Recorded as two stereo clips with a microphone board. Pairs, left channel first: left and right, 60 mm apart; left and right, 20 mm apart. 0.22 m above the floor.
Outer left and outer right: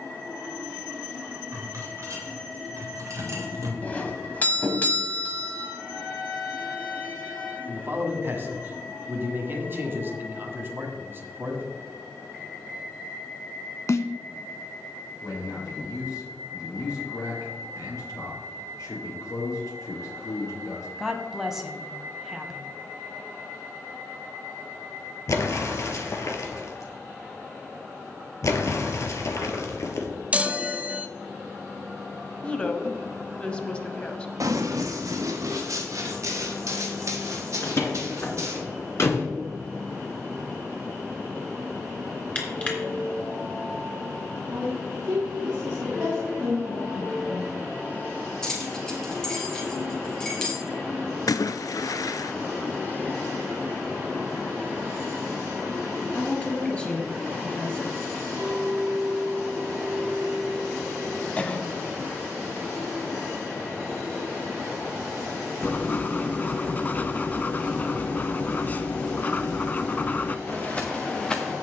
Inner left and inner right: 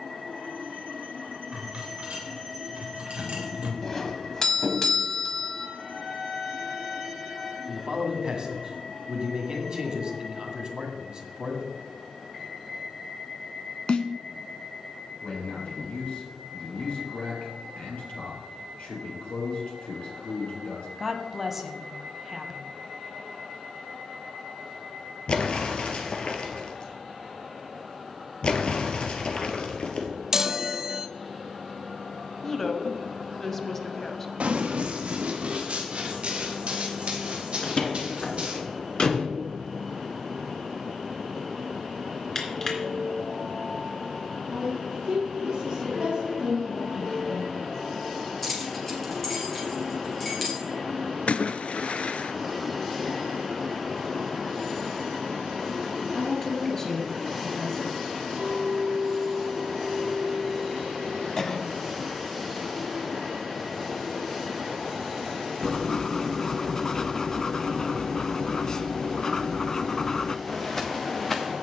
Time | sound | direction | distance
1.5 | a rattle | 55° right (ahead or behind) | 3.5 m
3.8 | a doorbell | 25° left (ahead or behind) | 1.5 m
5.8 | a trumpet | 5° left (ahead or behind) | 3 m
7.7 | a man speaking | 40° right (ahead or behind) | 1.9 m
13.9 | a snare drum | 55° left (ahead or behind) | 0.9 m
15.2 | a man speaking | 75° left (ahead or behind) | 4 m
21.0 | a woman speaking | 5° right (ahead or behind) | 1.3 m
25.3 | an explosion | 55° left (ahead or behind) | 1.7 m
30.3 | a chime | 25° right (ahead or behind) | 0.5 m
32.4 | a woman speaking | 20° left (ahead or behind) | 1.0 m
34.4 | running footsteps | 65° right (ahead or behind) | 2.0 m
37.6 | a door slam | 45° left (ahead or behind) | 1.8 m
42.4 | crushing | 25° left (ahead or behind) | 3 m
44.5 | a woman speaking | 40° right (ahead or behind) | 2.5 m
48.4 | keys jangling | 10° left (ahead or behind) | 3.5 m
51.3 | a splash | 85° left | 0.6 m
56.1 | a woman speaking | 20° left (ahead or behind) | 3 m
58.4 | a clink | 50° right (ahead or behind) | 4 m
61.4 | a cough | 25° left (ahead or behind) | 1.2 m
65.6 | writing | 30° left (ahead or behind) | 0.6 m
70.5 | footsteps | 25° left (ahead or behind) | 2 m